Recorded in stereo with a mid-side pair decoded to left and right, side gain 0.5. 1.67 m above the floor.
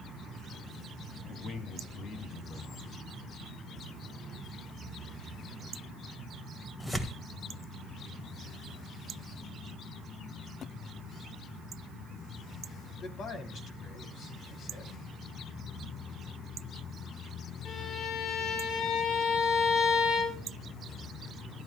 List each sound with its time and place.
1.3 s a man speaking: 50° left, 2.5 m
6.8 s tearing paper: 5° left, 1.8 m
13.0 s a man speaking: 60° left, 3 m
17.6 s a violin: 55° left, 9 m